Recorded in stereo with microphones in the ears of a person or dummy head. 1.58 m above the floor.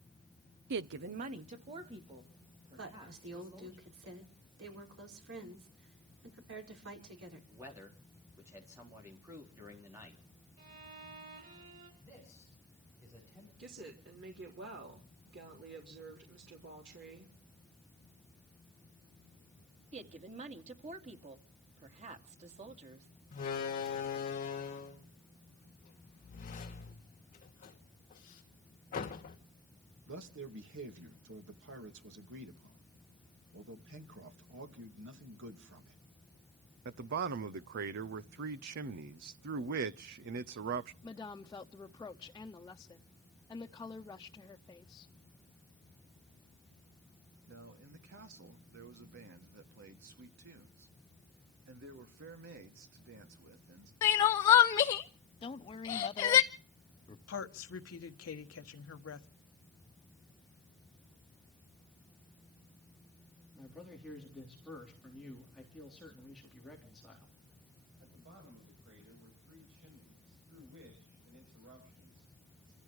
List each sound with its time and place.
0.7 s a woman speaking: 75° right (ahead or behind), 0.6 m; by 3.8 s 20° right (ahead or behind), 5 m
2.8 s a woman speaking: 80° right, 5.5 m
7.5 s a man speaking: 10° right (ahead or behind), 4 m
10.6 s a violin: 55° right (ahead or behind), 7 m
12.0 s a man speaking: 15° right (ahead or behind), 7 m
13.6 s a woman speaking: 85° right, 4 m
19.9 s a woman speaking: 45° right (ahead or behind), 2 m
23.3 s a door slam: 45° left (ahead or behind), 2 m
30.1 s a man speaking: 85° right, 2.5 m
36.9 s a man speaking: 60° right (ahead or behind), 0.7 m
41.0 s a woman speaking: 15° left (ahead or behind), 0.9 m
47.5 s a man speaking: 65° right (ahead or behind), 2.5 m
54.0 s crying: 20° left (ahead or behind), 0.6 m
55.4 s a man speaking: 30° left (ahead or behind), 0.9 m
57.3 s a woman speaking: 85° left, 1.4 m
63.5 s a man speaking: 5° left (ahead or behind), 3.5 m
68.0 s a man speaking: 80° right, 9 m